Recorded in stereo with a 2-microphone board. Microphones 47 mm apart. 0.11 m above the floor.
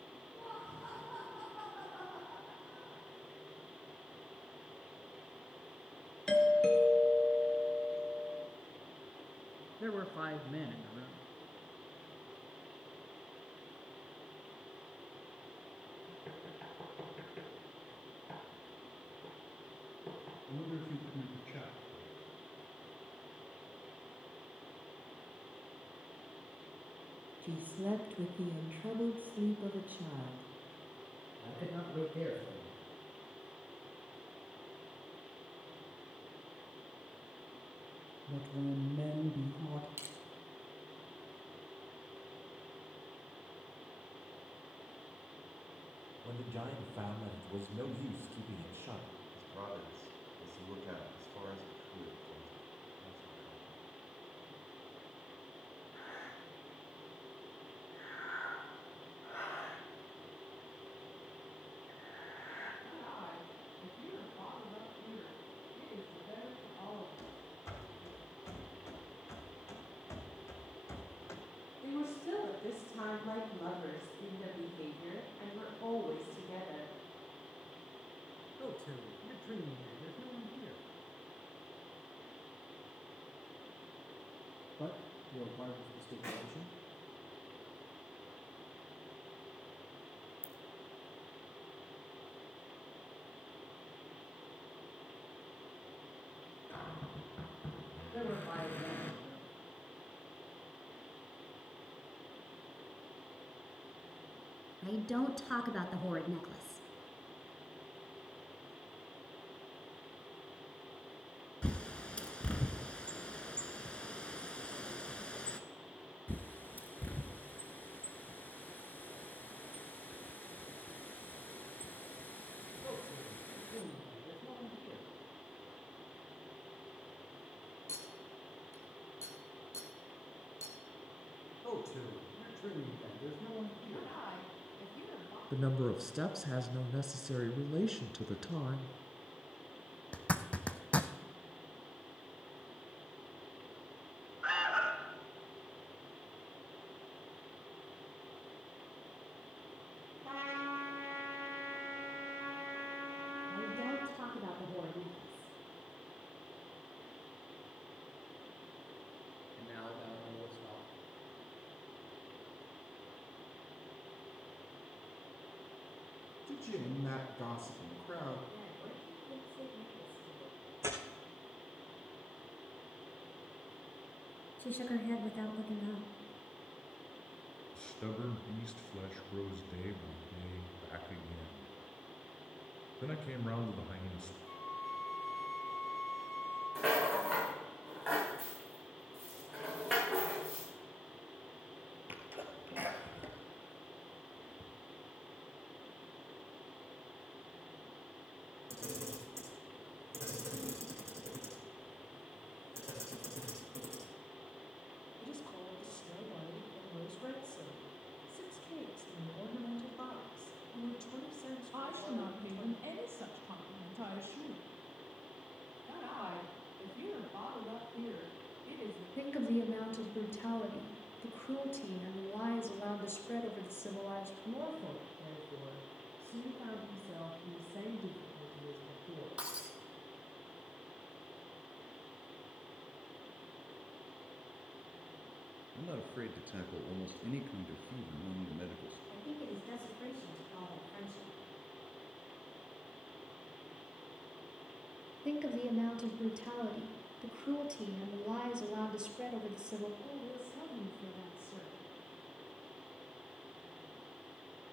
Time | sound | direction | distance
0.3 | laughter | 15° left (ahead or behind) | 8 m
6.3 | a doorbell | 10° left (ahead or behind) | 2.5 m
9.8 | a man speaking | 20° right (ahead or behind) | 1.1 m
16.1 | knocking | 5° right (ahead or behind) | 2 m
20.5 | a man speaking | 20° left (ahead or behind) | 2 m
27.4 | a woman speaking | 35° right (ahead or behind) | 2.5 m
31.4 | a man speaking | 30° right (ahead or behind) | 6.5 m
38.3 | a woman speaking | 40° right (ahead or behind) | 1.8 m
40.0 | crushing | 55° right (ahead or behind) | 1.5 m
46.2 | a man speaking | 60° right (ahead or behind) | 3 m
49.4 | a man speaking | 75° right (ahead or behind) | 5 m
55.9 | breathing | 60° left (ahead or behind) | 4.5 m
62.8 | a woman speaking | 50° left (ahead or behind) | 5.5 m
67.2 | running footsteps | 70° left (ahead or behind) | 6.5 m
71.8 | a woman speaking | 60° left (ahead or behind) | 6 m
78.6 | a man speaking | 20° left (ahead or behind) | 1.4 m
84.8 | a man speaking | 40° left (ahead or behind) | 3 m
86.2 | a clap | 65° left (ahead or behind) | 6 m
90.4 | a ringtone | 45° right (ahead or behind) | 1.4 m
96.7 | a cupboard door | 45° left (ahead or behind) | 1.7 m
98.1 | a man speaking | centre (ahead or behind) | 6.5 m
104.8 | a woman speaking | 5° left (ahead or behind) | 1.2 m
111.6 | a bird | 25° left (ahead or behind) | 1.0 m
116.3 | a bird | 40° left (ahead or behind) | 1.0 m
122.8 | a man speaking | 30° left (ahead or behind) | 3.5 m
127.9 | a clink | 65° left (ahead or behind) | 1.6 m
131.6 | a man speaking | 65° left (ahead or behind) | 4.5 m
133.9 | a woman speaking | 55° left (ahead or behind) | 3 m
135.5 | a woman speaking | 10° right (ahead or behind) | 1.1 m
140.1 | a zipper | 30° left (ahead or behind) | 0.8 m
144.4 | an alarm | 20° right (ahead or behind) | 0.9 m
150.2 | a trumpet | 55° right (ahead or behind) | 3 m
153.5 | a woman speaking | 55° right (ahead or behind) | 2 m
159.6 | a man speaking | 25° left (ahead or behind) | 2.5 m
166.5 | a man speaking | 55° left (ahead or behind) | 3.5 m
168.5 | a woman speaking | 35° right (ahead or behind) | 5.5 m
170.8 | tearing paper | 80° right | 3 m
174.6 | a woman speaking | 40° left (ahead or behind) | 1.9 m
177.7 | a man speaking | 20° left (ahead or behind) | 2.0 m
184.4 | a flute | 75° left (ahead or behind) | 6 m
186.8 | a rattle | centre (ahead or behind) | 7.5 m
192.1 | a sneeze | 45° right (ahead or behind) | 2.5 m
198.7 | a camera shutter | 65° right (ahead or behind) | 5 m
205.2 | a woman speaking | 25° left (ahead or behind) | 3.5 m
211.7 | a woman speaking | 55° right (ahead or behind) | 2.5 m
215.9 | a woman speaking | 45° right (ahead or behind) | 3 m
219.2 | a woman speaking | 50° left (ahead or behind) | 2.5 m
224.4 | a woman speaking | 65° right (ahead or behind) | 3 m
229.4 | breaking glass | 25° right (ahead or behind) | 3 m
235.8 | a man speaking | 35° right (ahead or behind) | 1.5 m
239.1 | a woman speaking | 20° left (ahead or behind) | 8 m
245.2 | a woman speaking | 20° right (ahead or behind) | 2 m
250.0 | a woman speaking | 45° left (ahead or behind) | 5.5 m